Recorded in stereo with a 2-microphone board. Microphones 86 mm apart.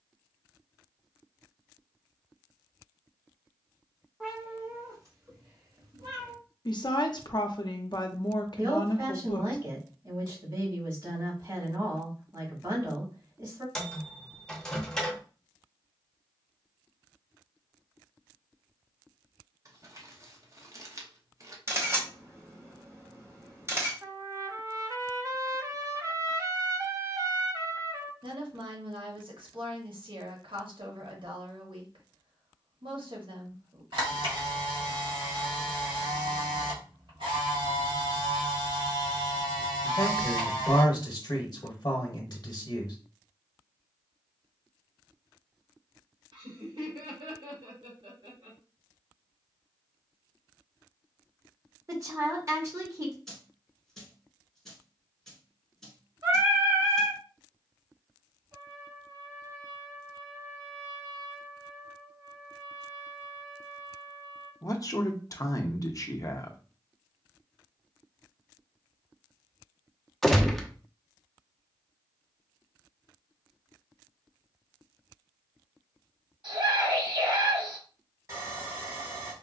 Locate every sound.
4.2 s a cat meowing: 15° right (ahead or behind), 1.1 m; by 6.4 s 65° right (ahead or behind), 1.7 m
6.7 s a woman speaking: 60° left (ahead or behind), 0.6 m
8.6 s a woman speaking: 50° right (ahead or behind), 2 m
13.8 s a microwave: 10° left (ahead or behind), 0.7 m
19.6 s crumpling: 40° right (ahead or behind), 0.7 m
21.7 s a camera shutter: 30° right (ahead or behind), 1.0 m
24.0 s a trumpet: 45° right (ahead or behind), 0.5 m
28.2 s a woman speaking: 80° right, 1.1 m
33.9 s a camera shutter: 75° right (ahead or behind), 1.4 m
39.8 s a man speaking: 50° left (ahead or behind), 0.9 m
46.3 s laughter: 75° right (ahead or behind), 1.8 m
51.9 s a woman speaking: 40° right (ahead or behind), 1.1 m
53.3 s a dropped coin: 5° left (ahead or behind), 1.6 m
56.2 s singing: 50° right (ahead or behind), 1.6 m
58.5 s a trumpet: 50° right (ahead or behind), 2 m
64.6 s a man speaking: 40° left (ahead or behind), 0.6 m
70.2 s a gunshot: centre (ahead or behind), 0.5 m
76.4 s a scream: 70° right (ahead or behind), 2.5 m
78.3 s sawing: 40° right (ahead or behind), 2 m